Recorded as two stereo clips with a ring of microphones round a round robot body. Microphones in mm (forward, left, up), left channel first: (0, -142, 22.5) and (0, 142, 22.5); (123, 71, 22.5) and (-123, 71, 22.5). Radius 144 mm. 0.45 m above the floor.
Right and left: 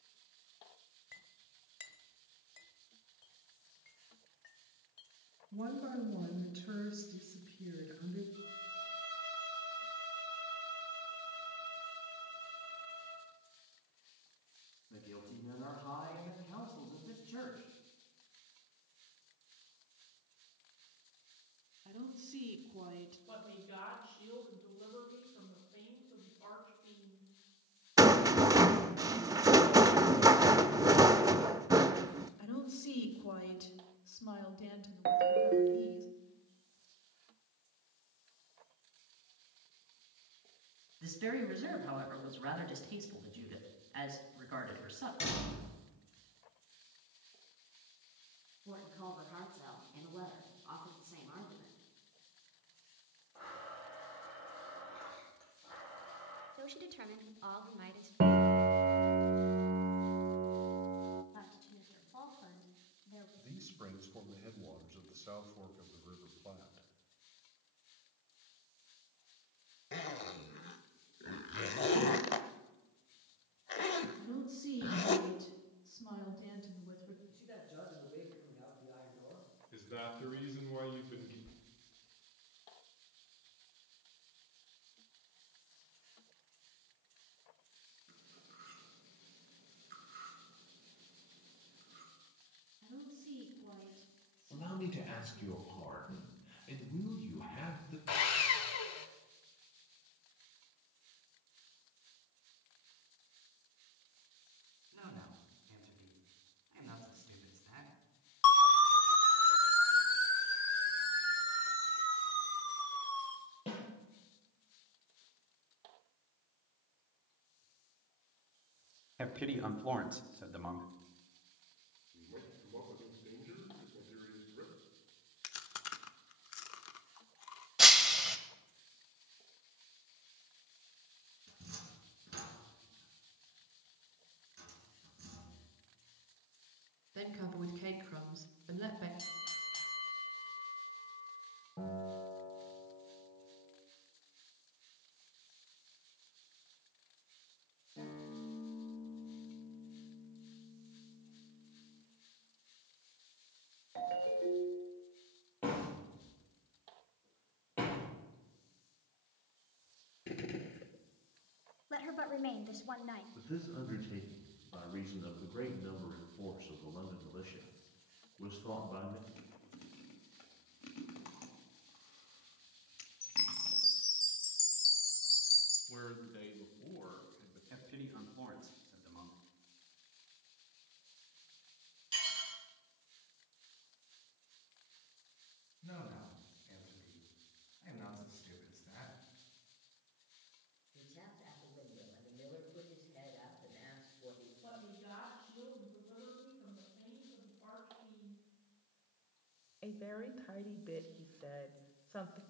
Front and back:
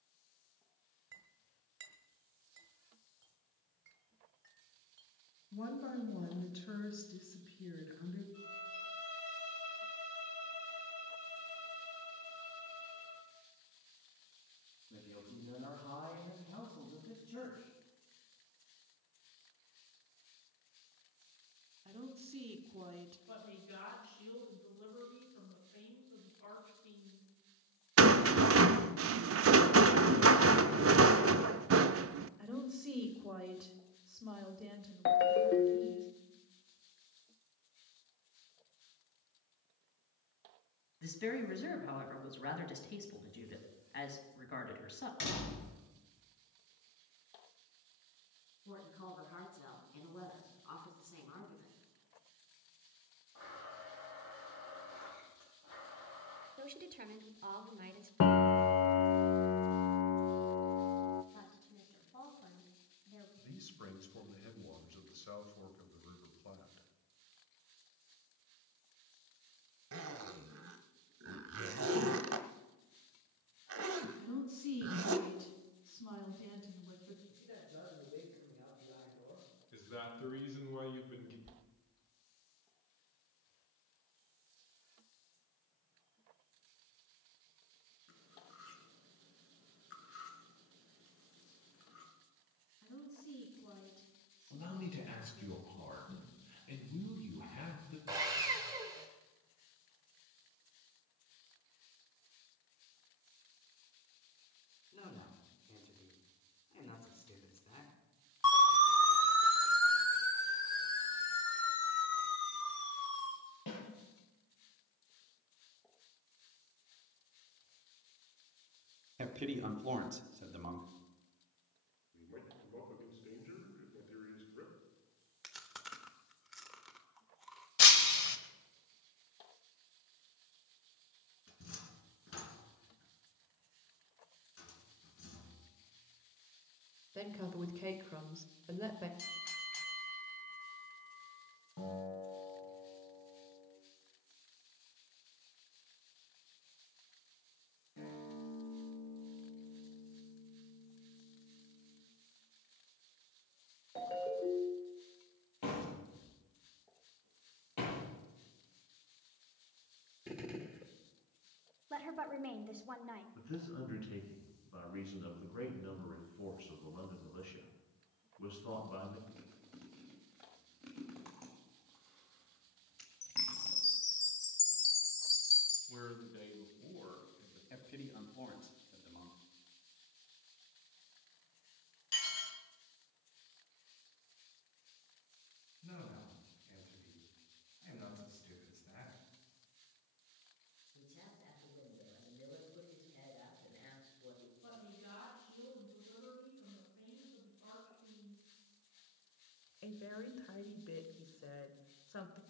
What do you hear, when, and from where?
1.1 s a clink: 140° right, 1.3 m
5.5 s a woman speaking: 30° left, 4 m
8.3 s a violin: 15° left, 6 m
14.9 s a man speaking: 60° right, 4.5 m
21.9 s a woman speaking: 135° left, 1.5 m
23.3 s a woman speaking: 15° right, 9.5 m
28.0 s a rattle: 165° left, 0.5 m
32.4 s a woman speaking: 90° right, 2 m
35.0 s a ringtone: 40° left, 0.6 m
41.0 s a woman speaking: 45° left, 3.5 m
45.2 s a door slam: 20° right, 6 m
48.6 s a woman speaking: 5° left, 6 m
53.4 s a blender: 5° right, 8.5 m
56.6 s a woman speaking: 135° left, 1.1 m
58.2 s a piano: 30° left, 0.6 m
61.3 s a woman speaking: 65° right, 3.5 m
63.4 s a man speaking: 10° left, 2 m
69.9 s a zipper: 145° right, 1.1 m
74.2 s a woman speaking: 15° right, 5 m
77.3 s a man speaking: 5° right, 7.5 m
79.7 s a man speaking: 30° right, 6 m
81.5 s a whoosh: 115° right, 1.8 m
88.1 s cutlery clinking: 30° left, 3.5 m
92.8 s a woman speaking: 25° left, 5 m
94.5 s a man speaking: 25° right, 8 m
98.1 s sawing: 105° right, 1.6 m
104.9 s a man speaking: 65° left, 4.5 m
108.4 s a siren: 105° right, 3 m; by 113.4 s 5° right, 3 m
113.7 s a snare drum: 20° right, 9 m
119.2 s a man speaking: 170° left, 1.4 m
122.1 s a man speaking: 30° left, 6 m
125.4 s chewing: 90° right, 0.8 m
127.8 s breaking glass: straight ahead, 1.0 m
131.5 s a cupboard door: 35° left, 3.5 m
137.2 s a woman speaking: 105° left, 2 m
139.2 s a bell: 15° right, 1.9 m
141.8 s a guitar: 15° right, 5 m
148.0 s a guitar: 15° right, 9 m
153.9 s a ringtone: 70° left, 3.5 m
155.6 s a door slam: 5° right, 9.5 m
160.3 s a gunshot: 95° right, 1.2 m
161.9 s a woman speaking: 100° right, 1.3 m
163.3 s a man speaking: 15° right, 6.5 m
169.3 s chewing: 90° right, 2.5 m
173.2 s a chime: 35° right, 3.5 m
175.9 s a man speaking: 40° right, 2.5 m
177.7 s a man speaking: 50° left, 3 m
182.1 s dishes clattering: 15° left, 5 m
185.8 s a man speaking: 35° right, 9 m
190.9 s a man speaking: 30° right, 10 m
194.6 s a woman speaking: 25° right, 9 m
199.8 s a woman speaking: 5° right, 2.0 m